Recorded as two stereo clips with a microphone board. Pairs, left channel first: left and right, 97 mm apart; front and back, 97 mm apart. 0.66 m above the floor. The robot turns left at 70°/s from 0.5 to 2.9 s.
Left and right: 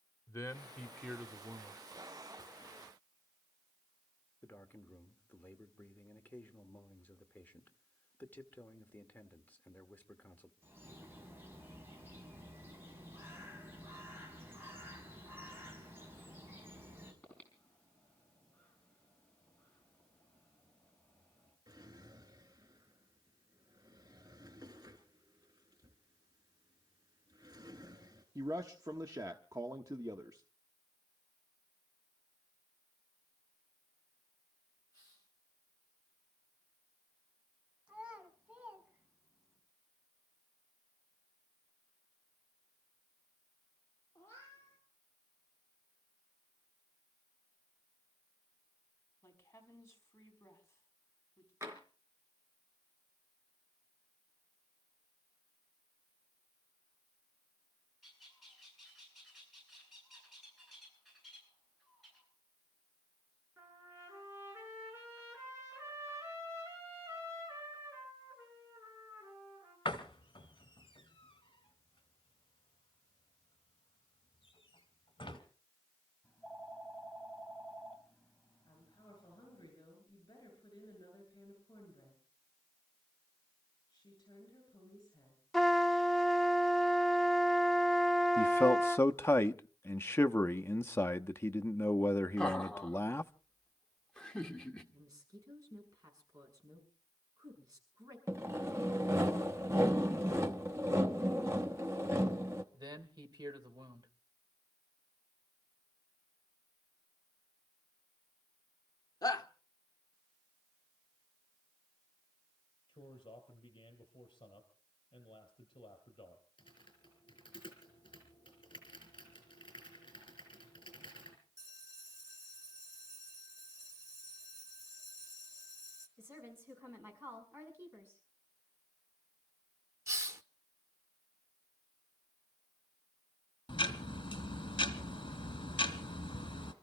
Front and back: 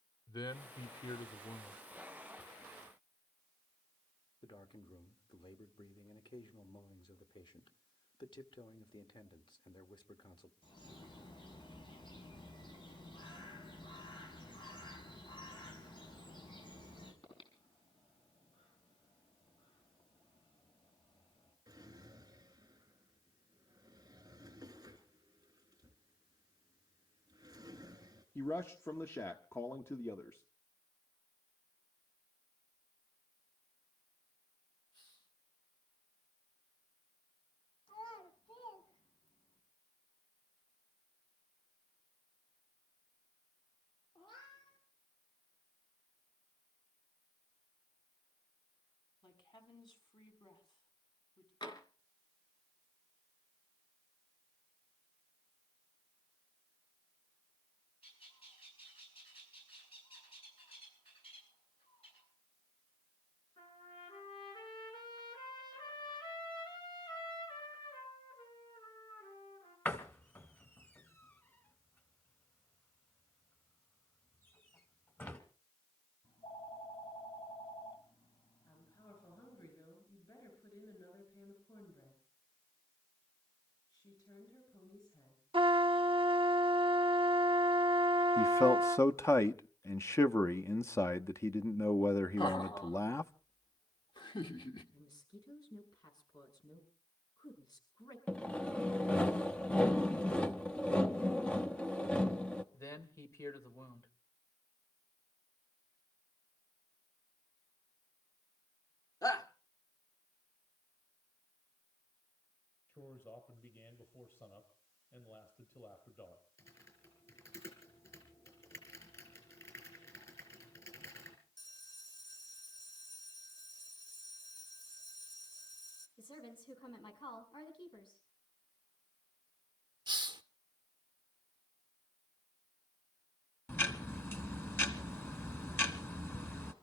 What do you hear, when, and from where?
0.3 s a man speaking: 35° left, 1.4 m; by 1.8 s 55° right, 1.4 m
4.4 s a man speaking: 20° left, 1.7 m
10.6 s a bird: 25° right, 5.5 m
17.2 s breathing: 15° left, 5.5 m
21.7 s a drawer: 130° right, 3.5 m
28.4 s a man speaking: 50° right, 1.1 m
34.9 s a hiss: 35° right, 10 m
37.9 s a child speaking: 15° right, 5 m
44.1 s a cat meowing: 30° left, 7 m
49.2 s a woman speaking: 30° left, 5 m
51.6 s tapping: 30° right, 4 m
58.0 s a bird: straight ahead, 9 m
63.6 s a trumpet: 25° right, 8.5 m
69.8 s a door slam: 65° left, 2 m
76.2 s a phone ringing: 5° left, 2.5 m
78.7 s a woman speaking: 45° left, 8 m
85.5 s a trumpet: straight behind, 0.8 m
88.4 s a man speaking: 40° left, 0.7 m
92.4 s laughter: 10° left, 2 m
94.9 s a woman speaking: 40° right, 7 m
98.3 s sawing: 70° right, 1.2 m
102.7 s a man speaking: 55° right, 2.5 m
109.2 s a shout: 45° left, 1.3 m
112.9 s a man speaking: 65° left, 3 m
116.6 s typing on a keyboard: 55° left, 4.5 m
121.6 s a bell: 40° right, 1.2 m
126.2 s a woman speaking: 25° right, 6.5 m
130.1 s a hiss: 150° right, 0.6 m
133.7 s ticking: 65° left, 1.8 m